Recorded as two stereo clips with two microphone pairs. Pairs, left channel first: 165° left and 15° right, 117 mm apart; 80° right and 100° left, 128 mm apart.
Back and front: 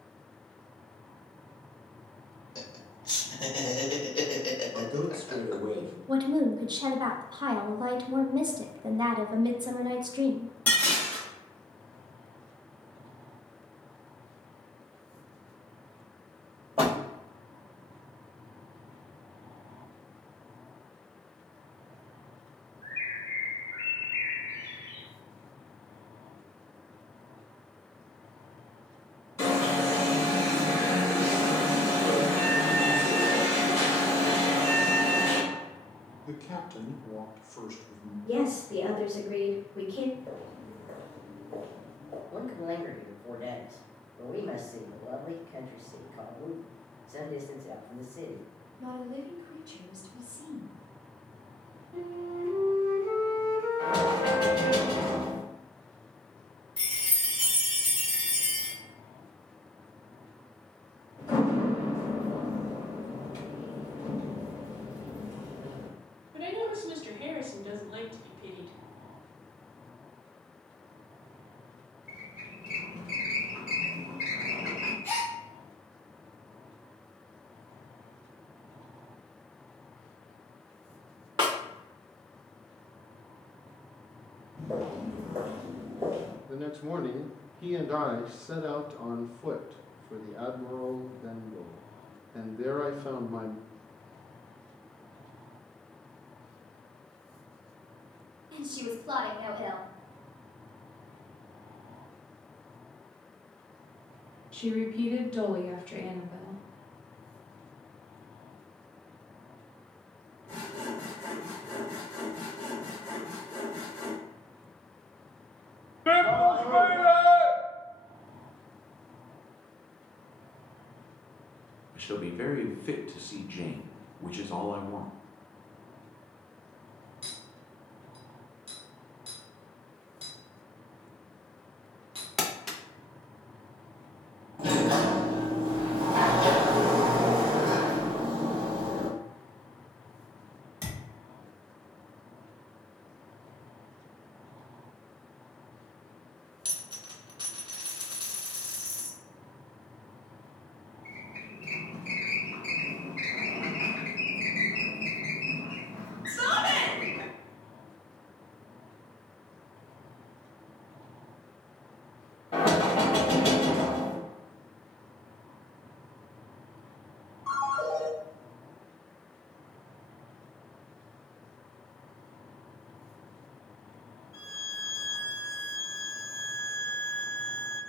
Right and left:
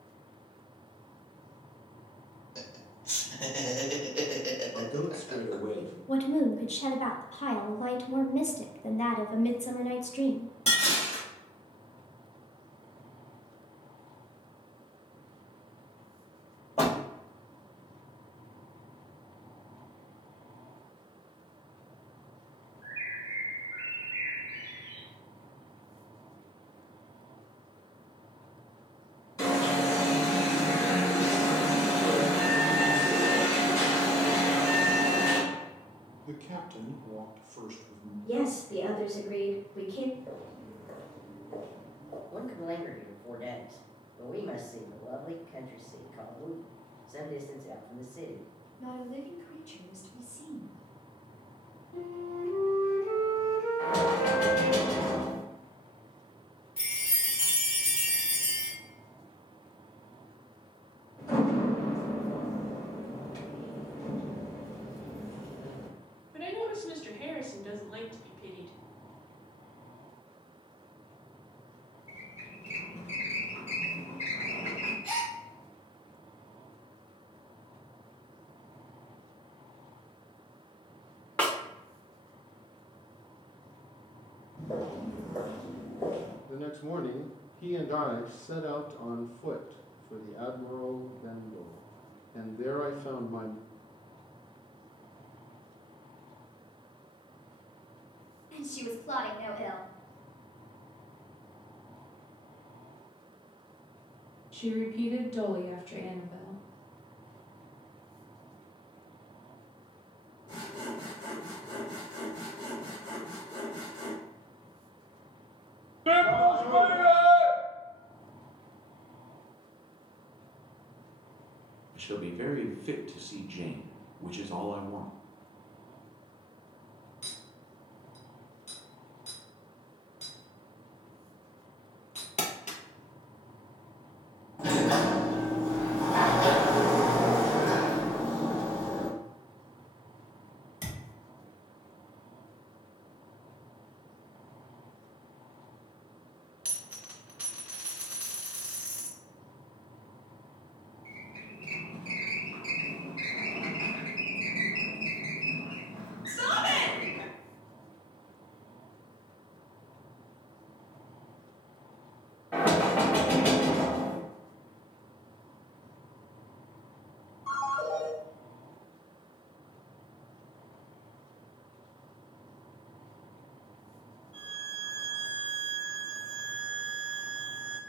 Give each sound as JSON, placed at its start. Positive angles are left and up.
{"t": 2.5, "sound": "laughter", "azimuth_deg": -140, "distance_m": 1.4}
{"t": 4.7, "sound": "a man speaking", "azimuth_deg": -50, "distance_m": 0.8}
{"t": 6.1, "sound": "a woman speaking", "azimuth_deg": -60, "distance_m": 0.5}
{"t": 10.7, "sound": "dishes clattering", "azimuth_deg": -115, "distance_m": 1.2}
{"t": 16.8, "sound": "a door slam", "azimuth_deg": -50, "distance_m": 1.0}
{"t": 22.8, "sound": "a bird", "azimuth_deg": 130, "distance_m": 0.6}
{"t": 29.4, "sound": "an alarm", "azimuth_deg": -135, "distance_m": 1.6}
{"t": 36.3, "sound": "a man speaking", "azimuth_deg": 100, "distance_m": 0.6}
{"t": 38.2, "sound": "a woman speaking", "azimuth_deg": -130, "distance_m": 1.8}
{"t": 40.1, "sound": "footsteps", "azimuth_deg": 115, "distance_m": 1.1}
{"t": 42.3, "sound": "a man speaking", "azimuth_deg": -130, "distance_m": 1.2}
{"t": 48.8, "sound": "a woman speaking", "azimuth_deg": -65, "distance_m": 1.1}
{"t": 51.9, "sound": "a flute", "azimuth_deg": -90, "distance_m": 1.0}
{"t": 53.8, "sound": "knocking", "azimuth_deg": -140, "distance_m": 2.0}
{"t": 56.8, "sound": "a chime", "azimuth_deg": -150, "distance_m": 1.3}
{"t": 61.2, "sound": "a door slam", "azimuth_deg": -140, "distance_m": 1.9}
{"t": 66.3, "sound": "a woman speaking", "azimuth_deg": 0, "distance_m": 1.1}
{"t": 72.1, "sound": "a squeak", "azimuth_deg": -95, "distance_m": 1.6}
{"t": 75.0, "sound": "a gasp", "azimuth_deg": -125, "distance_m": 1.7}
{"t": 81.4, "sound": "a snare drum", "azimuth_deg": -10, "distance_m": 0.9}
{"t": 84.6, "sound": "footsteps", "azimuth_deg": -105, "distance_m": 1.3}
{"t": 86.5, "sound": "a man speaking", "azimuth_deg": -95, "distance_m": 0.7}
{"t": 98.5, "sound": "a woman speaking", "azimuth_deg": -60, "distance_m": 0.8}
{"t": 104.5, "sound": "a woman speaking", "azimuth_deg": -110, "distance_m": 1.3}
{"t": 110.5, "sound": "sawing", "azimuth_deg": -120, "distance_m": 1.9}
{"t": 116.1, "sound": "a shout", "azimuth_deg": 90, "distance_m": 0.5}
{"t": 121.9, "sound": "a man speaking", "azimuth_deg": 90, "distance_m": 0.6}
{"t": 127.2, "sound": "a clink", "azimuth_deg": -50, "distance_m": 0.7}
{"t": 132.4, "sound": "crumpling", "azimuth_deg": -100, "distance_m": 0.6}
{"t": 134.6, "sound": "a sliding door", "azimuth_deg": -10, "distance_m": 1.3}
{"t": 140.8, "sound": "a thud", "azimuth_deg": -80, "distance_m": 1.5}
{"t": 146.7, "sound": "a dropped coin", "azimuth_deg": 25, "distance_m": 0.7}
{"t": 151.1, "sound": "a squeak", "azimuth_deg": -120, "distance_m": 1.7}
{"t": 156.3, "sound": "a shout", "azimuth_deg": -85, "distance_m": 1.1}
{"t": 162.5, "sound": "knocking", "azimuth_deg": -155, "distance_m": 1.1}
{"t": 167.5, "sound": "a ringtone", "azimuth_deg": -105, "distance_m": 1.7}
{"t": 174.3, "sound": "a violin", "azimuth_deg": -150, "distance_m": 1.0}